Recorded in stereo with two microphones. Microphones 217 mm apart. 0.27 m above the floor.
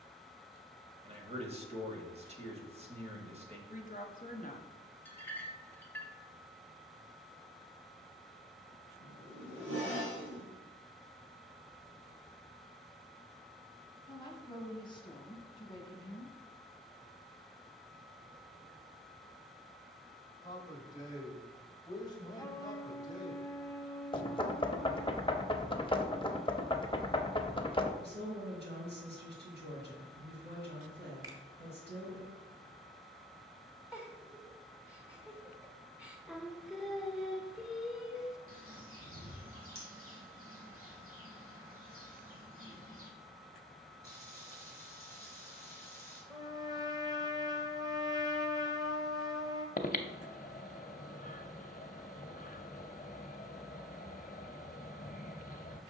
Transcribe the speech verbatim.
And I heard his story, his tears with sneering disdain. Three drops, sir? No. Shall I throw in a stone to waken him? Papa Dave, where's my Papa Dave? Sold one of John's sisters to Georgia before John fled, but still. I'm gonna be.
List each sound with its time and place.
1.1 s a man speaking: 30° right (ahead or behind), 1.4 m
3.7 s a woman speaking: 40° left (ahead or behind), 1.1 m
5.0 s a clink: 10° left (ahead or behind), 1.0 m
9.0 s a zipper: 65° right (ahead or behind), 4 m
14.1 s a woman speaking: 20° left (ahead or behind), 1.4 m
20.4 s a man speaking: 20° left (ahead or behind), 1.4 m
22.4 s a trumpet: 10° left (ahead or behind), 0.8 m
24.1 s knocking: 25° left (ahead or behind), 0.7 m
28.0 s a woman speaking: 50° right (ahead or behind), 3 m
31.2 s a finger snap: 15° right (ahead or behind), 1.2 m
33.9 s a giggle: 5° right (ahead or behind), 1.1 m
36.3 s singing: centre (ahead or behind), 0.7 m
38.5 s a bird: 80° right, 2.5 m
44.0 s frying: 45° right (ahead or behind), 3 m
46.3 s a trumpet: 15° right (ahead or behind), 0.9 m
49.8 s breathing: 40° left (ahead or behind), 0.6 m